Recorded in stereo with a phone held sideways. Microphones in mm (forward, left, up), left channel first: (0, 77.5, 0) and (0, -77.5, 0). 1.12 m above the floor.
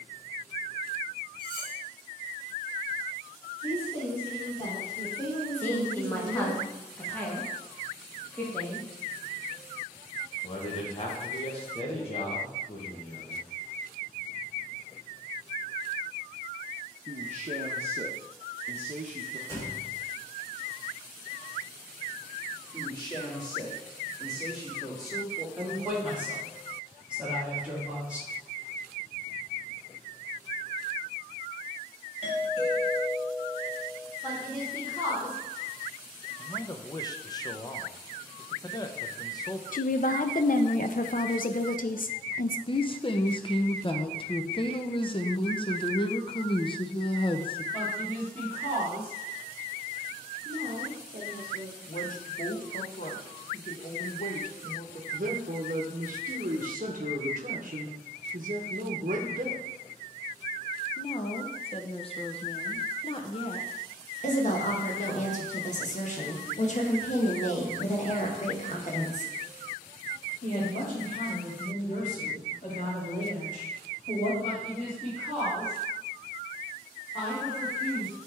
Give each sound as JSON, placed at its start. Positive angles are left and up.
{"t": 1.4, "sound": "cutlery clinking", "side_deg": 65, "distance_m": 2.0}
{"t": 3.6, "sound": "a woman speaking", "side_deg": 30, "distance_m": 2.5}
{"t": 5.5, "sound": "a woman speaking", "side_deg": 10, "distance_m": 1.1}
{"t": 10.4, "sound": "a man speaking", "side_deg": 40, "distance_m": 1.1}
{"t": 17.1, "sound": "a man speaking", "side_deg": -45, "distance_m": 0.6}
{"t": 19.5, "sound": "a thud", "side_deg": 20, "distance_m": 2.5}
{"t": 22.7, "sound": "a man speaking", "side_deg": 25, "distance_m": 2.5}
{"t": 25.6, "sound": "a man speaking", "side_deg": -10, "distance_m": 2.0}
{"t": 32.2, "sound": "a doorbell", "side_deg": 40, "distance_m": 1.9}
{"t": 34.2, "sound": "a woman speaking", "side_deg": 30, "distance_m": 2.5}
{"t": 36.4, "sound": "a man speaking", "side_deg": 25, "distance_m": 0.6}
{"t": 39.7, "sound": "a woman speaking", "side_deg": 60, "distance_m": 0.5}
{"t": 42.7, "sound": "a woman speaking", "side_deg": 35, "distance_m": 0.5}
{"t": 47.7, "sound": "a woman speaking", "side_deg": 10, "distance_m": 3.0}
{"t": 50.5, "sound": "a woman speaking", "side_deg": -65, "distance_m": 0.8}
{"t": 51.9, "sound": "a woman speaking", "side_deg": 55, "distance_m": 0.9}
{"t": 55.1, "sound": "a man speaking", "side_deg": -60, "distance_m": 0.8}
{"t": 61.0, "sound": "a woman speaking", "side_deg": 40, "distance_m": 0.7}
{"t": 64.2, "sound": "a woman speaking", "side_deg": 50, "distance_m": 1.3}
{"t": 70.4, "sound": "a woman speaking", "side_deg": 55, "distance_m": 2.5}
{"t": 74.4, "sound": "a woman speaking", "side_deg": 10, "distance_m": 2.5}